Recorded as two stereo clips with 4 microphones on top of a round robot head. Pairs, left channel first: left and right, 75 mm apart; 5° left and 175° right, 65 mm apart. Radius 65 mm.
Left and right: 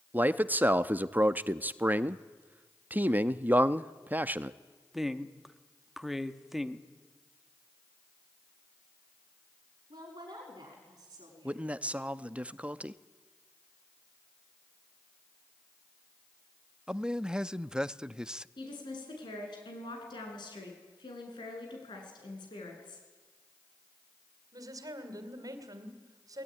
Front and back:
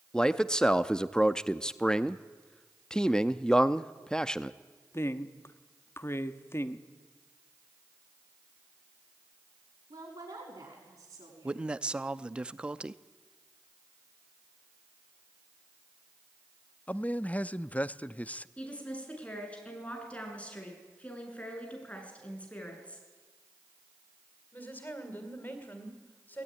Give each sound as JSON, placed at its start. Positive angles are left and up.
{"t": 0.1, "sound": "a man speaking", "azimuth_deg": -60, "distance_m": 0.6}
{"t": 4.9, "sound": "a woman speaking", "azimuth_deg": -5, "distance_m": 1.3}
{"t": 9.9, "sound": "a woman speaking", "azimuth_deg": -135, "distance_m": 6.5}
{"t": 11.4, "sound": "a man speaking", "azimuth_deg": -130, "distance_m": 0.6}
{"t": 16.9, "sound": "a man speaking", "azimuth_deg": -25, "distance_m": 0.6}
{"t": 18.6, "sound": "a woman speaking", "azimuth_deg": 75, "distance_m": 7.0}
{"t": 24.5, "sound": "a woman speaking", "azimuth_deg": -60, "distance_m": 3.0}